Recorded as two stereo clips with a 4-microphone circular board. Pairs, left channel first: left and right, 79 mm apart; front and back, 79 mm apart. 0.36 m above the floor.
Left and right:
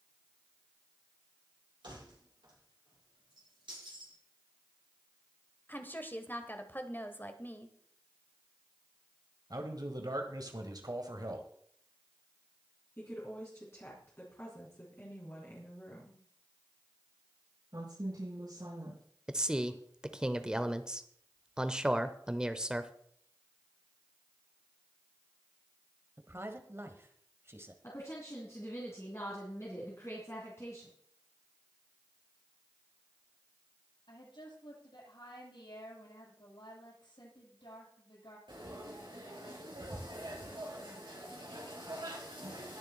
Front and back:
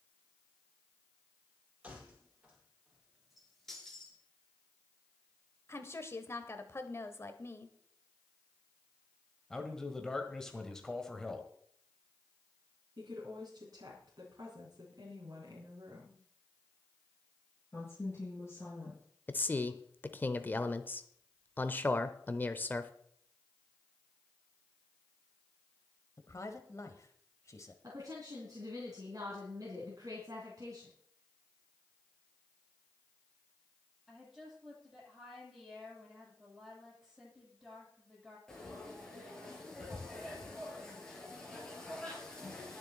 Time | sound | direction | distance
1.8 | keys jangling | 105° right | 6 m
5.7 | a woman speaking | 40° left | 1.4 m
9.5 | a man speaking | 80° right | 1.5 m
13.0 | a woman speaking | 150° left | 3.5 m
17.7 | a woman speaking | 55° right | 6.5 m
19.3 | a man speaking | 20° right | 0.8 m
26.2 | a man speaking | 35° right | 1.6 m
27.8 | a woman speaking | 145° left | 3 m
34.1 | a woman speaking | 100° left | 9.5 m
38.5 | frying | 80° right | 4.5 m